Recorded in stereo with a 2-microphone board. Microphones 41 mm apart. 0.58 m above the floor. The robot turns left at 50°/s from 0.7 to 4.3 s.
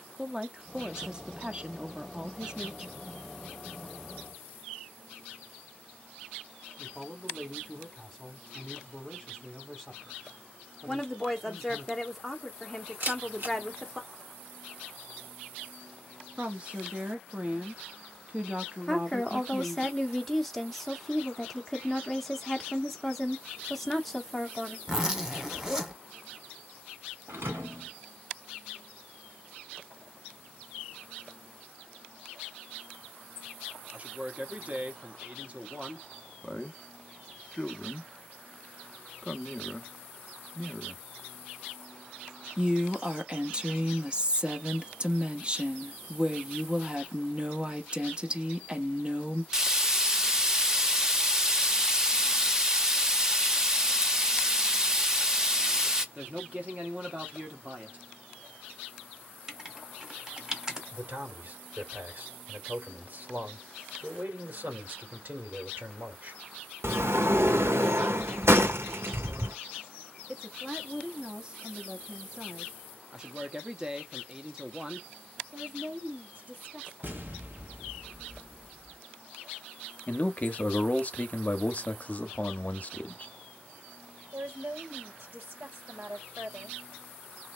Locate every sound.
0.2 s a woman speaking: 10° right (ahead or behind), 0.6 m; by 2.9 s 20° right (ahead or behind), 0.6 m
6.8 s a man speaking: 5° right (ahead or behind), 1.5 m
10.9 s a woman speaking: centre (ahead or behind), 1.3 m
13.0 s a camera shutter: 60° right (ahead or behind), 2.0 m
16.4 s a woman speaking: 30° right (ahead or behind), 1.1 m
18.9 s a woman speaking: centre (ahead or behind), 1.1 m
24.9 s a zipper: 10° right (ahead or behind), 1.1 m
27.3 s a thud: 75° right (ahead or behind), 1.6 m
33.9 s a man speaking: 35° right (ahead or behind), 1.1 m
36.4 s a man speaking: 5° left (ahead or behind), 0.8 m
42.6 s a woman speaking: 25° right (ahead or behind), 1.0 m
49.5 s frying: 20° right (ahead or behind), 0.8 m
56.1 s a man speaking: 40° right (ahead or behind), 1.5 m
59.5 s writing: 15° right (ahead or behind), 1.1 m
60.9 s a man speaking: 55° right (ahead or behind), 2 m
66.8 s a sliding door: 80° right, 0.7 m
70.3 s a woman speaking: 25° right (ahead or behind), 1.3 m
73.1 s a man speaking: 20° right (ahead or behind), 0.6 m
75.5 s a woman speaking: 50° right (ahead or behind), 1.5 m
77.0 s an explosion: 50° right (ahead or behind), 1.3 m
80.1 s a man speaking: 35° left (ahead or behind), 0.9 m
84.3 s a woman speaking: 65° right (ahead or behind), 2 m